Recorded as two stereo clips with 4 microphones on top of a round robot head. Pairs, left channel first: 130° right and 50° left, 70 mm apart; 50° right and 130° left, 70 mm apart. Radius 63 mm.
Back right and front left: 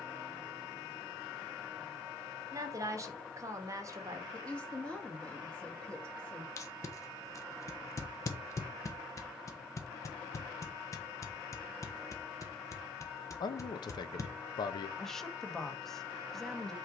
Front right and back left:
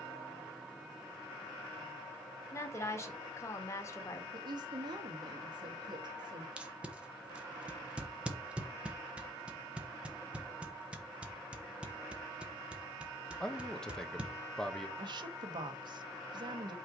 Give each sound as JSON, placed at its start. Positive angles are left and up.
{"t": 2.5, "sound": "a woman speaking", "azimuth_deg": 5, "distance_m": 1.4}
{"t": 4.3, "sound": "a woman speaking", "azimuth_deg": 155, "distance_m": 1.5}
{"t": 6.6, "sound": "tape being pulled", "azimuth_deg": -160, "distance_m": 1.2}
{"t": 13.4, "sound": "a man speaking", "azimuth_deg": -130, "distance_m": 1.0}
{"t": 15.0, "sound": "a woman speaking", "azimuth_deg": 145, "distance_m": 1.0}